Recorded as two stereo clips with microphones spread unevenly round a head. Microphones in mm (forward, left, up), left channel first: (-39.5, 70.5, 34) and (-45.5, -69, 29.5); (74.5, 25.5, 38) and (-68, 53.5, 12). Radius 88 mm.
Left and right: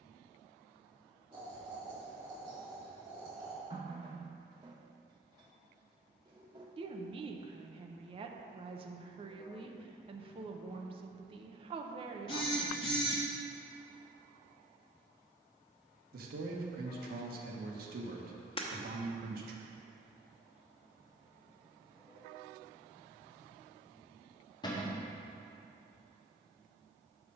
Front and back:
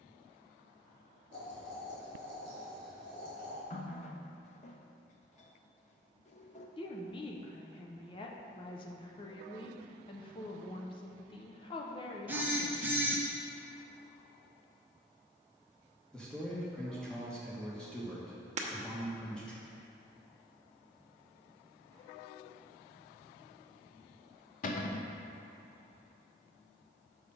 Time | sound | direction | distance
1.3 | boiling | 35° right | 2.5 m
3.7 | a running tap | 30° right | 0.5 m
6.8 | a woman speaking | 70° right | 0.7 m
12.3 | a phone buzzing | 80° left | 1.2 m
16.1 | a man speaking | 100° right | 1.2 m
18.6 | breaking glass | 130° left | 0.9 m
24.6 | a cupboard door | 20° left | 0.8 m